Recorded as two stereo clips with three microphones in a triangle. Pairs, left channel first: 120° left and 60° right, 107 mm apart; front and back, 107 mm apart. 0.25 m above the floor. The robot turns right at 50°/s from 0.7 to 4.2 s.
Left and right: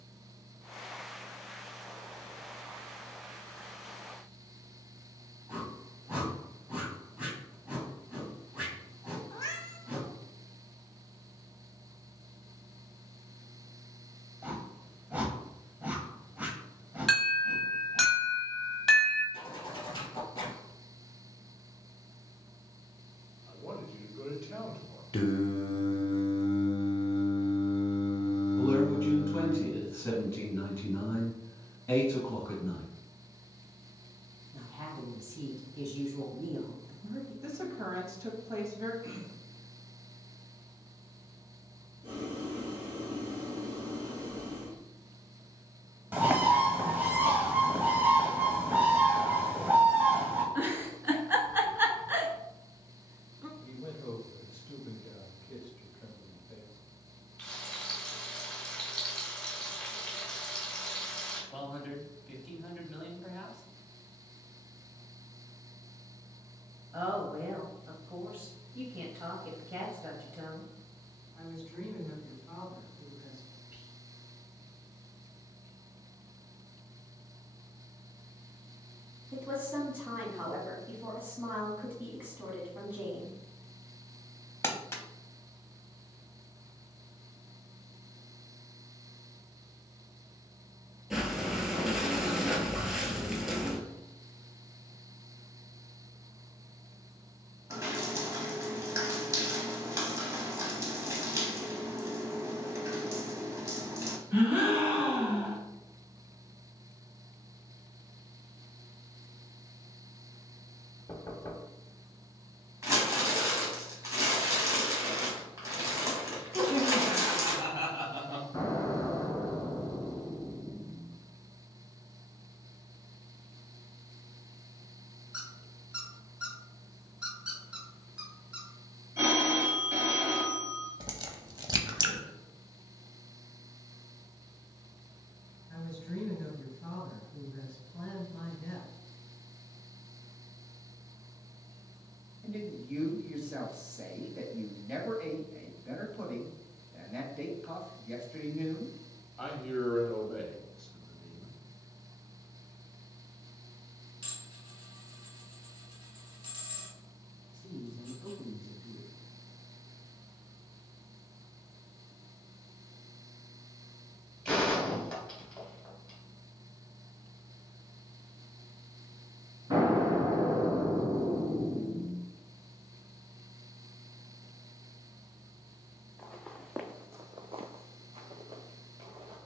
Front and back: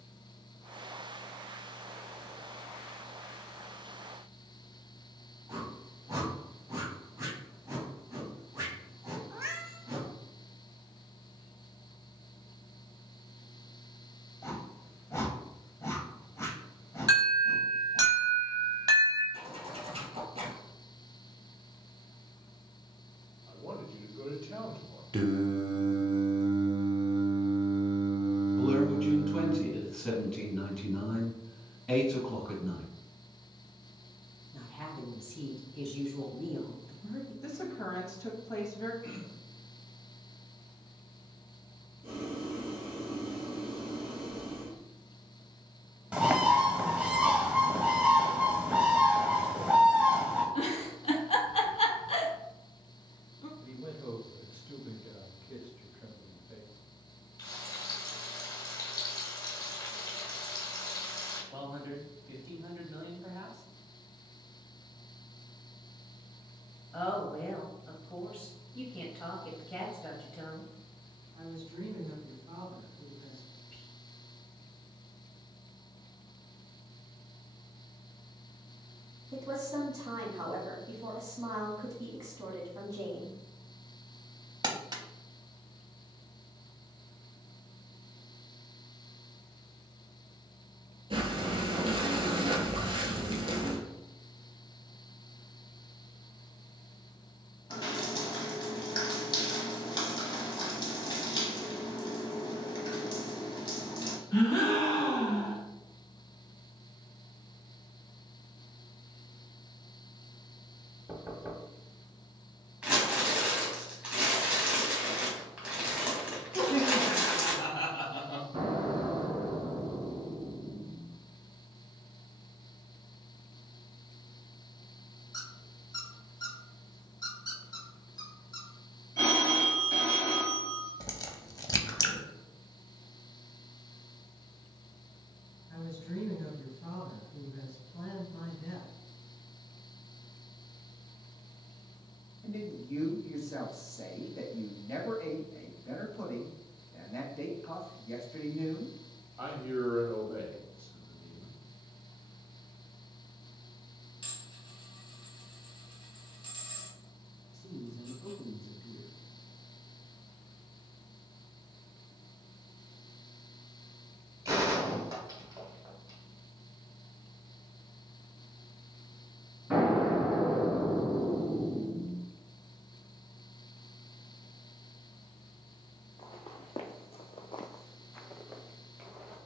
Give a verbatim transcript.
Palermo, June twentieth, seventeen ninety-nine, eight o'clock at night. Not having this heat, his usual meal, the bird... This occurrence took place very... He went over and stooping down, kissed her trembling face. twelve hundred, fifteen hundred million, perhaps? Oh, well, of course. You can't talk if the cat's got your tongue. I was dreaming of your father, who has... It was some time, however, before a smile could be extorted from Jane. I was dreaming of your father, who has planned my death. And didn't you yourself say that you never ate a better pudding than that date puff yesterday noon? I hear and obey, Mister Medina. Seams and openings appear.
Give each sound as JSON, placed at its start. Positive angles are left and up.
{"t": 5.5, "sound": "a whoosh", "azimuth_deg": -130, "distance_m": 1.8}
{"t": 9.3, "sound": "a cat meowing", "azimuth_deg": 140, "distance_m": 0.6}
{"t": 14.4, "sound": "a whoosh", "azimuth_deg": -5, "distance_m": 0.7}
{"t": 17.1, "sound": "an alarm", "azimuth_deg": -155, "distance_m": 1.2}
{"t": 19.3, "sound": "a zipper", "azimuth_deg": 170, "distance_m": 1.1}
{"t": 23.4, "sound": "a man speaking", "azimuth_deg": -145, "distance_m": 2.0}
{"t": 25.1, "sound": "singing", "azimuth_deg": 145, "distance_m": 0.6}
{"t": 28.6, "sound": "a man speaking", "azimuth_deg": 75, "distance_m": 1.4}
{"t": 34.5, "sound": "a woman speaking", "azimuth_deg": -80, "distance_m": 1.9}
{"t": 37.4, "sound": "a woman speaking", "azimuth_deg": -30, "distance_m": 1.2}
{"t": 39.0, "sound": "throat clearing", "azimuth_deg": -50, "distance_m": 1.8}
{"t": 42.0, "sound": "boiling", "azimuth_deg": -110, "distance_m": 2.0}
{"t": 46.1, "sound": "a bird", "azimuth_deg": -110, "distance_m": 0.7}
{"t": 50.5, "sound": "a giggle", "azimuth_deg": 10, "distance_m": 0.7}
{"t": 53.6, "sound": "a man speaking", "azimuth_deg": 130, "distance_m": 1.0}
{"t": 57.4, "sound": "frying", "azimuth_deg": 40, "distance_m": 1.4}
{"t": 61.5, "sound": "a man speaking", "azimuth_deg": -145, "distance_m": 1.2}
{"t": 66.9, "sound": "a woman speaking", "azimuth_deg": -60, "distance_m": 1.1}
{"t": 71.3, "sound": "a woman speaking", "azimuth_deg": -155, "distance_m": 1.9}
{"t": 73.7, "sound": "whispering", "azimuth_deg": -55, "distance_m": 1.1}
{"t": 79.3, "sound": "a woman speaking", "azimuth_deg": -130, "distance_m": 1.5}
{"t": 84.6, "sound": "crumpling", "azimuth_deg": 170, "distance_m": 0.6}
{"t": 91.1, "sound": "breathing", "azimuth_deg": -145, "distance_m": 0.8}
{"t": 97.7, "sound": "dripping", "azimuth_deg": -10, "distance_m": 1.1}
{"t": 104.3, "sound": "a gasp", "azimuth_deg": -5, "distance_m": 1.8}
{"t": 111.1, "sound": "knocking", "azimuth_deg": 130, "distance_m": 0.8}
{"t": 112.8, "sound": "crumpling", "azimuth_deg": -105, "distance_m": 1.5}
{"t": 116.5, "sound": "laughter", "azimuth_deg": -20, "distance_m": 1.4}
{"t": 118.5, "sound": "an explosion", "azimuth_deg": 175, "distance_m": 1.5}
{"t": 125.3, "sound": "a squeak", "azimuth_deg": 15, "distance_m": 0.8}
{"t": 129.2, "sound": "a phone ringing", "azimuth_deg": -20, "distance_m": 1.0}
{"t": 131.0, "sound": "a crack", "azimuth_deg": -35, "distance_m": 0.6}
{"t": 135.7, "sound": "a woman speaking", "azimuth_deg": 50, "distance_m": 1.9}
{"t": 142.4, "sound": "a man speaking", "azimuth_deg": 15, "distance_m": 1.1}
{"t": 149.4, "sound": "a man speaking", "azimuth_deg": -165, "distance_m": 0.9}
{"t": 154.2, "sound": "dishes clattering", "azimuth_deg": -30, "distance_m": 1.9}
{"t": 157.5, "sound": "a man speaking", "azimuth_deg": -45, "distance_m": 1.4}
{"t": 164.4, "sound": "a gunshot", "azimuth_deg": -165, "distance_m": 1.7}
{"t": 169.7, "sound": "an explosion", "azimuth_deg": -105, "distance_m": 2.5}
{"t": 176.2, "sound": "footsteps", "azimuth_deg": 40, "distance_m": 1.3}